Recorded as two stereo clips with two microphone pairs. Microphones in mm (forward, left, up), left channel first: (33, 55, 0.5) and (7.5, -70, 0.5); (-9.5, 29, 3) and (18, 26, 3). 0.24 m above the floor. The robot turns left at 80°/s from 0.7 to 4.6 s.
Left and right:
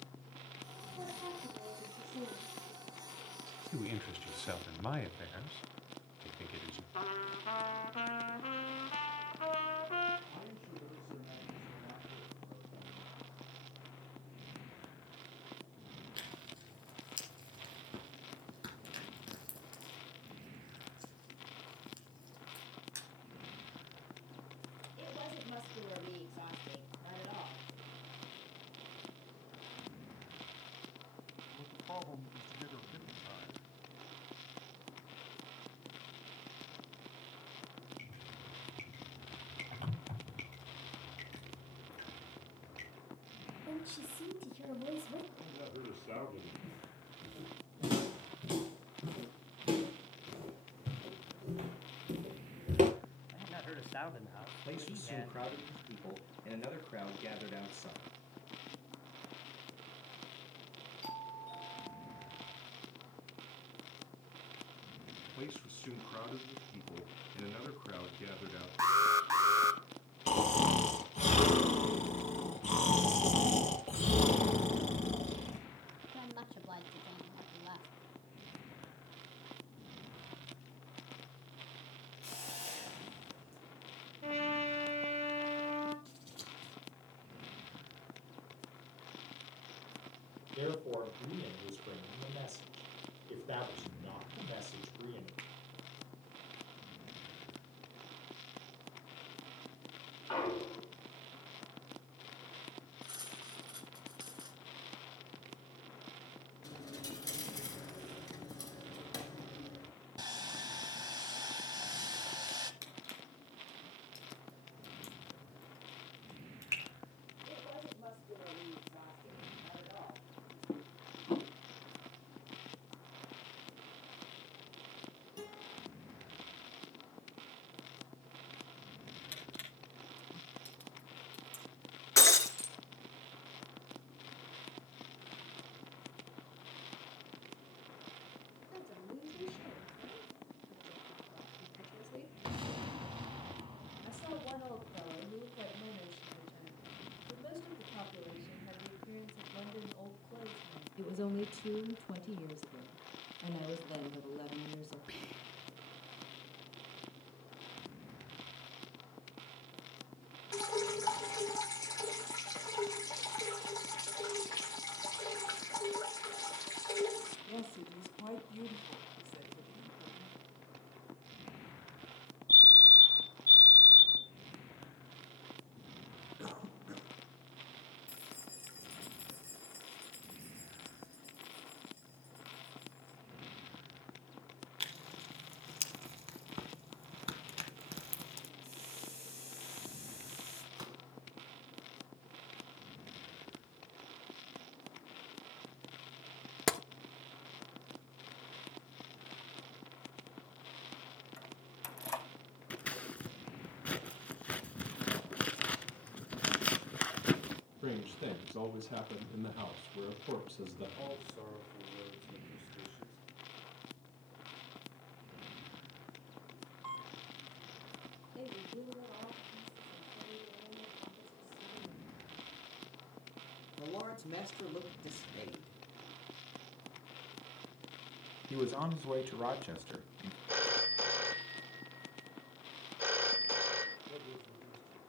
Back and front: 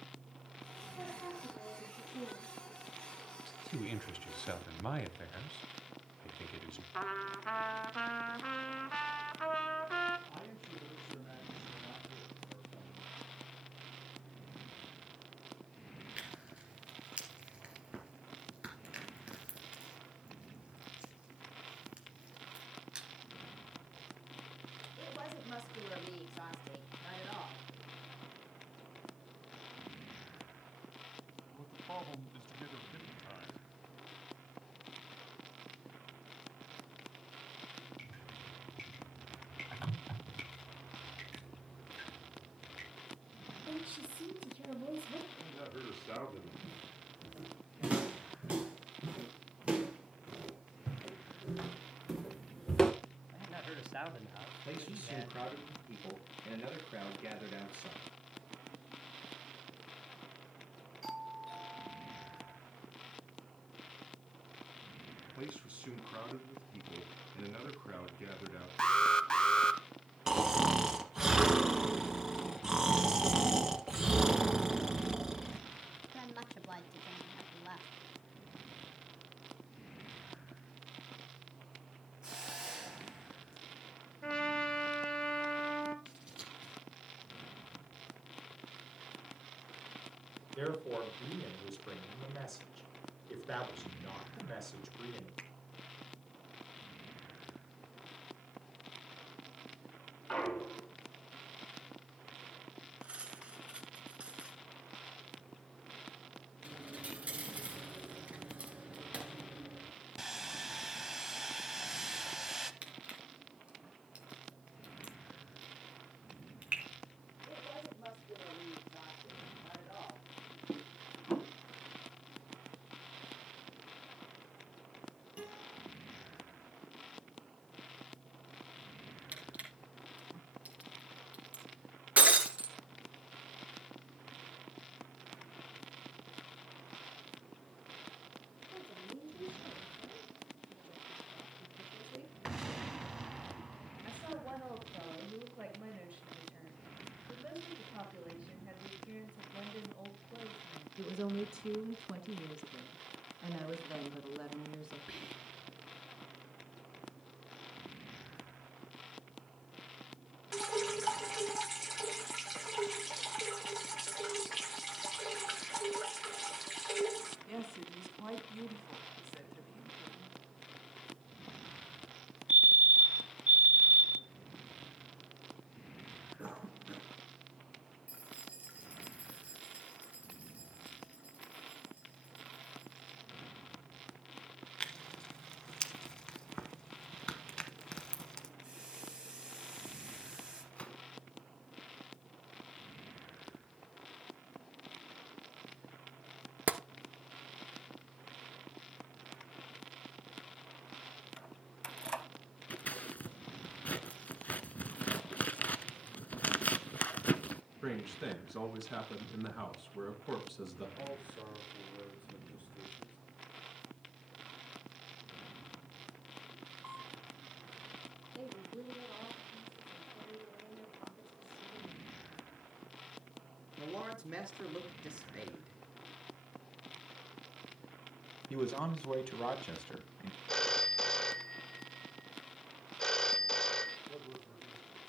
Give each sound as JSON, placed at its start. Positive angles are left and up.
{"t": 0.9, "sound": "a woman speaking", "azimuth_deg": -130, "distance_m": 2.5}
{"t": 3.5, "sound": "a man speaking", "azimuth_deg": -120, "distance_m": 1.1}
{"t": 6.9, "sound": "a trumpet", "azimuth_deg": 105, "distance_m": 1.0}
{"t": 10.3, "sound": "a man speaking", "azimuth_deg": -100, "distance_m": 5.5}
{"t": 16.2, "sound": "tearing paper", "azimuth_deg": -50, "distance_m": 3.0}
{"t": 22.9, "sound": "a squeak", "azimuth_deg": -40, "distance_m": 1.3}
{"t": 25.0, "sound": "a woman speaking", "azimuth_deg": -90, "distance_m": 3.5}
{"t": 31.6, "sound": "a man speaking", "azimuth_deg": 120, "distance_m": 1.3}
{"t": 38.0, "sound": "dripping", "azimuth_deg": -85, "distance_m": 10.0}
{"t": 43.7, "sound": "a woman speaking", "azimuth_deg": -25, "distance_m": 5.0}
{"t": 45.3, "sound": "a man speaking", "azimuth_deg": -95, "distance_m": 5.0}
{"t": 46.6, "sound": "footsteps", "azimuth_deg": -45, "distance_m": 8.5}
{"t": 53.3, "sound": "a man speaking", "azimuth_deg": 10, "distance_m": 1.4}
{"t": 54.6, "sound": "a man speaking", "azimuth_deg": 10, "distance_m": 4.0}
{"t": 61.0, "sound": "a doorbell", "azimuth_deg": -95, "distance_m": 5.5}
{"t": 65.4, "sound": "a man speaking", "azimuth_deg": 0, "distance_m": 3.0}
{"t": 68.8, "sound": "an alarm", "azimuth_deg": -150, "distance_m": 0.9}
{"t": 70.3, "sound": "snoring", "azimuth_deg": 60, "distance_m": 1.7}
{"t": 76.1, "sound": "a woman speaking", "azimuth_deg": -125, "distance_m": 1.2}
{"t": 82.2, "sound": "a hiss", "azimuth_deg": -70, "distance_m": 6.0}
{"t": 84.2, "sound": "a trumpet", "azimuth_deg": -130, "distance_m": 2.0}
{"t": 86.0, "sound": "scissors", "azimuth_deg": -60, "distance_m": 9.0}
{"t": 90.5, "sound": "a man speaking", "azimuth_deg": -105, "distance_m": 4.0}
{"t": 95.4, "sound": "a finger snap", "azimuth_deg": -175, "distance_m": 1.7}
{"t": 100.3, "sound": "a clunk", "azimuth_deg": 135, "distance_m": 1.7}
{"t": 103.0, "sound": "cutlery clinking", "azimuth_deg": -50, "distance_m": 1.5}
{"t": 106.6, "sound": "a dropped coin", "azimuth_deg": 20, "distance_m": 2.0}
{"t": 110.2, "sound": "sawing", "azimuth_deg": -75, "distance_m": 1.0}
{"t": 112.8, "sound": "crushing", "azimuth_deg": -40, "distance_m": 3.0}
{"t": 117.5, "sound": "a woman speaking", "azimuth_deg": -60, "distance_m": 7.5}
{"t": 120.7, "sound": "dishes clattering", "azimuth_deg": 120, "distance_m": 1.5}
{"t": 125.4, "sound": "a guitar", "azimuth_deg": -45, "distance_m": 5.0}
{"t": 129.3, "sound": "crushing", "azimuth_deg": 5, "distance_m": 5.0}
{"t": 132.2, "sound": "breaking glass", "azimuth_deg": 10, "distance_m": 2.0}
{"t": 138.7, "sound": "a woman speaking", "azimuth_deg": -5, "distance_m": 3.5}
{"t": 142.4, "sound": "an explosion", "azimuth_deg": -75, "distance_m": 1.6}
{"t": 144.0, "sound": "a woman speaking", "azimuth_deg": 25, "distance_m": 5.0}
{"t": 151.0, "sound": "a woman speaking", "azimuth_deg": 45, "distance_m": 2.0}
{"t": 155.1, "sound": "whispering", "azimuth_deg": -5, "distance_m": 1.5}
{"t": 160.5, "sound": "dripping", "azimuth_deg": 60, "distance_m": 1.0}
{"t": 167.5, "sound": "a woman speaking", "azimuth_deg": 60, "distance_m": 2.5}
{"t": 172.5, "sound": "a fire alarm", "azimuth_deg": -35, "distance_m": 3.5}
{"t": 176.4, "sound": "a cough", "azimuth_deg": -35, "distance_m": 3.0}
{"t": 178.1, "sound": "keys jangling", "azimuth_deg": -30, "distance_m": 2.5}
{"t": 184.8, "sound": "tearing paper", "azimuth_deg": -130, "distance_m": 1.3}
{"t": 188.6, "sound": "a running tap", "azimuth_deg": -65, "distance_m": 8.5}
{"t": 190.7, "sound": "a gunshot", "azimuth_deg": -155, "distance_m": 1.1}
{"t": 196.7, "sound": "tapping", "azimuth_deg": -10, "distance_m": 0.7}
{"t": 201.4, "sound": "keys jangling", "azimuth_deg": 130, "distance_m": 1.1}
{"t": 202.7, "sound": "scissors", "azimuth_deg": 155, "distance_m": 0.6}
{"t": 207.8, "sound": "a man speaking", "azimuth_deg": -90, "distance_m": 3.0}
{"t": 211.0, "sound": "a man speaking", "azimuth_deg": -20, "distance_m": 5.5}
{"t": 216.8, "sound": "a camera shutter", "azimuth_deg": -15, "distance_m": 5.5}
{"t": 218.3, "sound": "a woman speaking", "azimuth_deg": -55, "distance_m": 9.5}
{"t": 223.8, "sound": "a man speaking", "azimuth_deg": 35, "distance_m": 3.0}
{"t": 228.5, "sound": "a man speaking", "azimuth_deg": -170, "distance_m": 1.2}
{"t": 230.5, "sound": "a phone ringing", "azimuth_deg": -150, "distance_m": 0.5}
{"t": 234.1, "sound": "a man speaking", "azimuth_deg": -60, "distance_m": 9.5}